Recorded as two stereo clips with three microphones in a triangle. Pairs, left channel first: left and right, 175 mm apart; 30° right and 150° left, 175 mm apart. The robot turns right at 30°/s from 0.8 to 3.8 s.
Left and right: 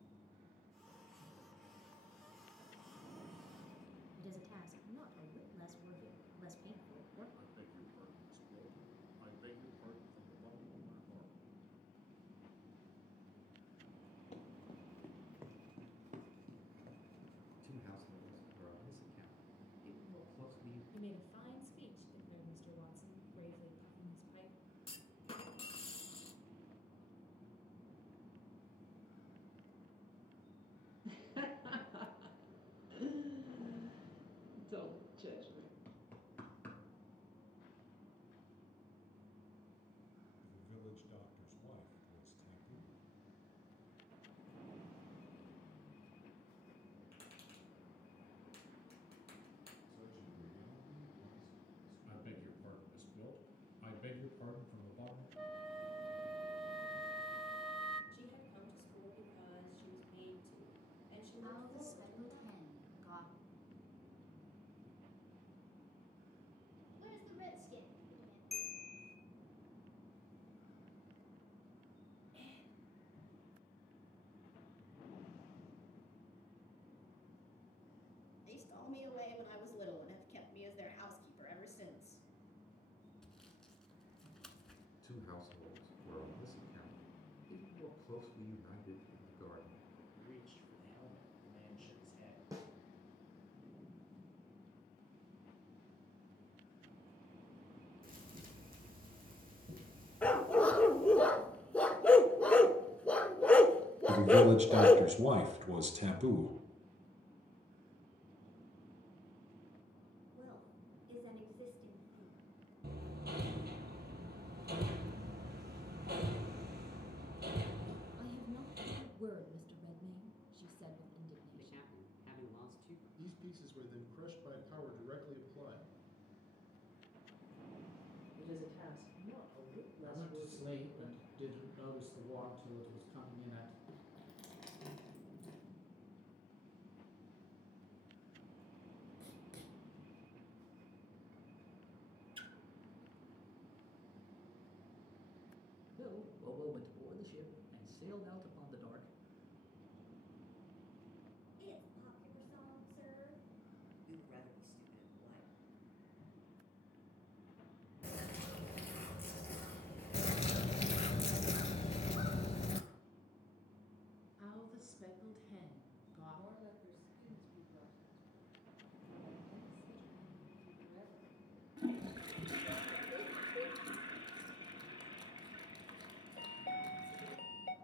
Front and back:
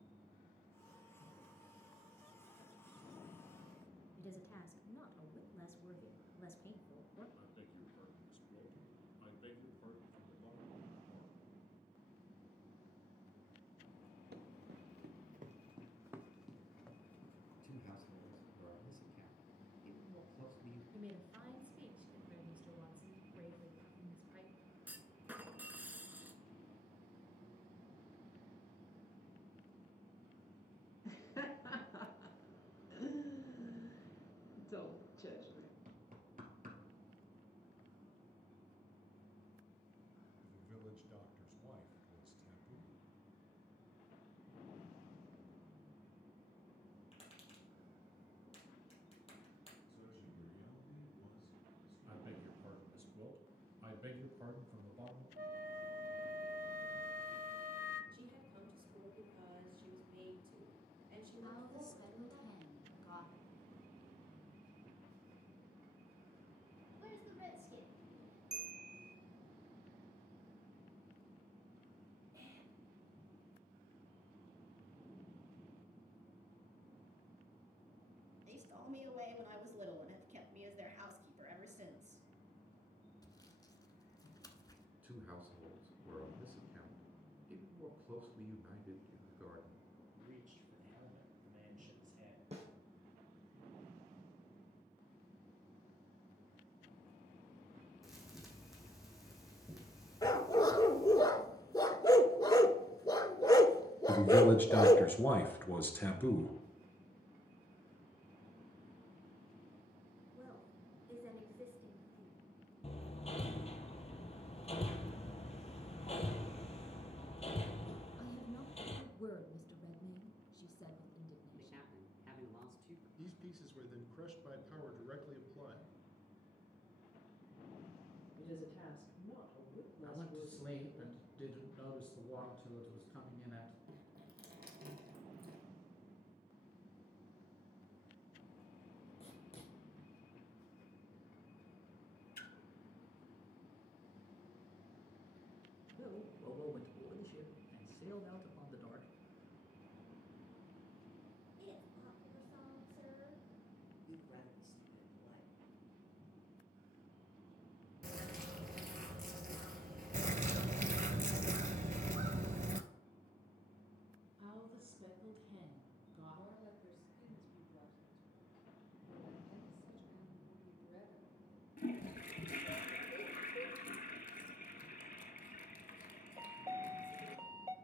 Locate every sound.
4.2 s a woman speaking: 75° right, 1.1 m
7.4 s a man speaking: 45° right, 1.2 m
14.3 s running footsteps: 135° left, 1.4 m; by 18.4 s 100° right, 3.5 m
17.6 s a man speaking: 15° right, 2 m
20.9 s a woman speaking: 75° left, 1.3 m
24.9 s a clunk: 80° left, 0.6 m
31.1 s laughter: 80° right, 1.2 m
35.9 s knocking: 170° left, 2.5 m
40.4 s a man speaking: 70° left, 1.4 m
47.1 s tapping: 85° right, 3.5 m
49.9 s a man speaking: 35° right, 4 m
52.1 s a man speaking: 105° left, 2 m
55.4 s a flute: straight behind, 0.7 m
58.1 s a woman speaking: 140° left, 3.5 m
61.4 s a woman speaking: 45° right, 1.6 m
67.0 s a woman speaking: 135° right, 4.5 m
68.5 s a bell: straight behind, 2 m
72.3 s whispering: 140° right, 4 m
78.5 s a man speaking: 125° left, 1.6 m
83.2 s sawing: 5° left, 1.0 m
84.9 s a man speaking: 85° left, 1.6 m
90.1 s a man speaking: straight behind, 2.5 m
92.5 s a snare drum: 160° right, 2.5 m
98.0 s a thud: 120° right, 2.5 m
100.2 s a dog barking: 15° left, 0.5 m
104.1 s a man speaking: 105° right, 1.6 m
110.3 s a woman speaking: 135° right, 2 m
112.8 s hammering: 80° right, 0.9 m
118.2 s a woman speaking: 75° right, 1.2 m
121.6 s a man speaking: 90° left, 1.3 m
123.2 s a man speaking: 125° right, 1.7 m
128.4 s a woman speaking: 85° right, 4.5 m
130.0 s a man speaking: 110° right, 1.7 m
133.9 s dripping: 175° left, 1.8 m
139.2 s writing: 85° right, 1.7 m
142.4 s a splash: 30° right, 0.7 m
146.0 s a man speaking: 80° right, 1.4 m
151.6 s a woman speaking: 105° left, 1.8 m
154.1 s a man speaking: 90° right, 3.5 m
158.0 s a bird: 165° left, 1.7 m
160.1 s a bird: 130° left, 0.5 m
164.4 s a woman speaking: 175° right, 1.4 m
166.3 s a woman speaking: 90° right, 4 m
171.8 s a toilet flushing: 30° right, 0.8 m
176.4 s a chime: 80° left, 0.6 m